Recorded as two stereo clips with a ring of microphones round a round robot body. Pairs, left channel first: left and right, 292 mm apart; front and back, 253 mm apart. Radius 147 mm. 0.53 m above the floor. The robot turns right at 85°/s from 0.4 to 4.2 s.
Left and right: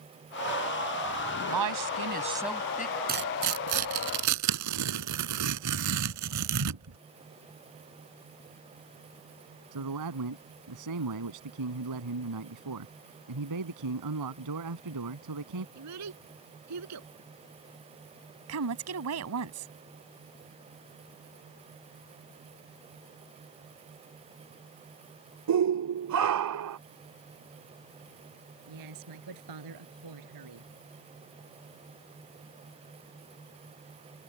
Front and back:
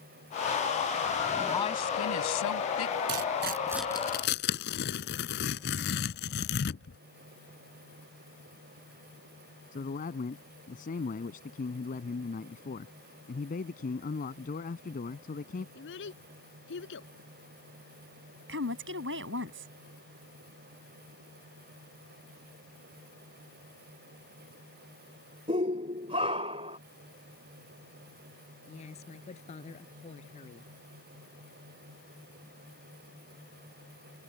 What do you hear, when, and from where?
1.5 s a woman speaking: 85° right; by 3.0 s 40° left
3.1 s tearing paper: 150° right; by 7.0 s 55° right
9.7 s a man speaking: 65° right
15.8 s a child speaking: 55° right
18.5 s a woman speaking: 130° right
25.5 s a shout: 110° right
28.7 s a woman speaking: 70° right